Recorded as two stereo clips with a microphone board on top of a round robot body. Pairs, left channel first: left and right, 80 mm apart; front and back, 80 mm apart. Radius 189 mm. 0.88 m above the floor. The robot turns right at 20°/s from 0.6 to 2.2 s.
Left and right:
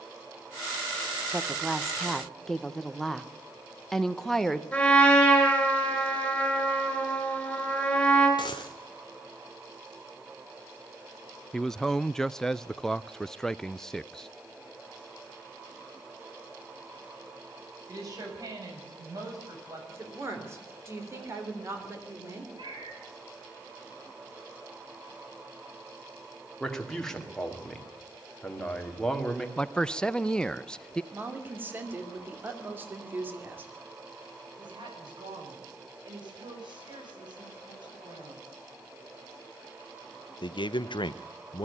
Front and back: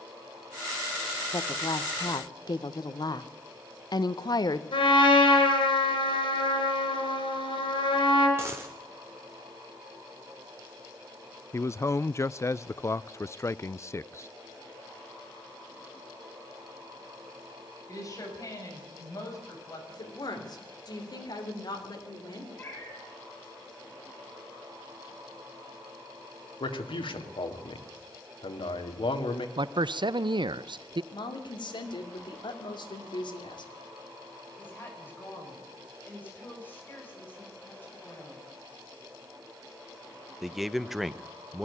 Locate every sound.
1.3 s a woman speaking: 15° right, 1.2 m; by 4.6 s 5° left, 1.2 m
4.7 s a trumpet: 10° left, 5.5 m
8.4 s a dropped coin: 120° left, 0.7 m
11.5 s a man speaking: 10° left, 0.6 m
17.9 s a woman speaking: 45° right, 6.5 m
19.9 s a woman speaking: 35° right, 4 m
22.5 s a cat meowing: 65° right, 5 m
26.6 s a man speaking: 5° left, 2.5 m
29.6 s a man speaking: 170° left, 0.7 m
31.1 s a woman speaking: 25° right, 2.5 m
34.6 s a woman speaking: 65° right, 6 m
40.4 s a man speaking: 95° left, 0.8 m